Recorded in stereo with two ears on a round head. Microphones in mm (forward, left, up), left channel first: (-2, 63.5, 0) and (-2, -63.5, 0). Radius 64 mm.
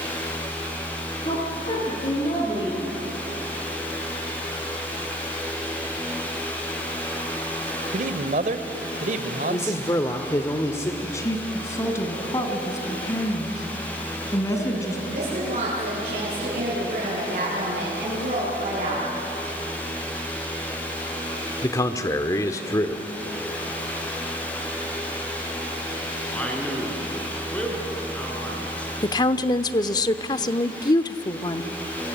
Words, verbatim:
Good evening, Mother. Good evening, Hans. Missus Verloc has only sent the chief consultant apart with his companions. The message is... Mister wants a chance to enter the room at that moment and will play out. The contrary is true. I knew. The countenance was a surpassingly beautiful one.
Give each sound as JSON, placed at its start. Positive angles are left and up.
{"t": 1.2, "sound": "a woman speaking", "side_deg": 30, "distance_m": 8.0}
{"t": 7.9, "sound": "a man speaking", "side_deg": -55, "distance_m": 1.5}
{"t": 9.5, "sound": "a man speaking", "side_deg": 20, "distance_m": 1.4}
{"t": 11.0, "sound": "a woman speaking", "side_deg": 25, "distance_m": 3.5}
{"t": 15.1, "sound": "a woman speaking", "side_deg": -50, "distance_m": 6.5}
{"t": 21.6, "sound": "a man speaking", "side_deg": 25, "distance_m": 1.3}
{"t": 26.3, "sound": "a man speaking", "side_deg": 10, "distance_m": 6.5}
{"t": 29.0, "sound": "a woman speaking", "side_deg": 30, "distance_m": 0.8}